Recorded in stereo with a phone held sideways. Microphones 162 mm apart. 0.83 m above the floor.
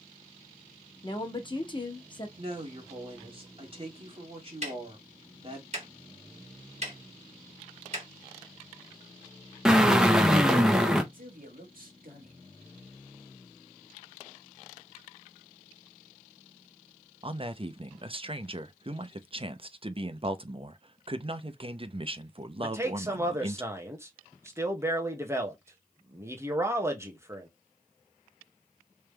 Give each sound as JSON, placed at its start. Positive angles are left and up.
{"t": 1.0, "sound": "a woman speaking", "side_deg": 30, "distance_m": 1.0}
{"t": 2.4, "sound": "a woman speaking", "side_deg": -35, "distance_m": 2.0}
{"t": 4.6, "sound": "ticking", "side_deg": -45, "distance_m": 1.7}
{"t": 9.7, "sound": "a drill", "side_deg": -5, "distance_m": 0.7}
{"t": 11.1, "sound": "a man speaking", "side_deg": -70, "distance_m": 1.6}
{"t": 17.2, "sound": "a man speaking", "side_deg": -35, "distance_m": 0.5}
{"t": 22.6, "sound": "a man speaking", "side_deg": -15, "distance_m": 1.1}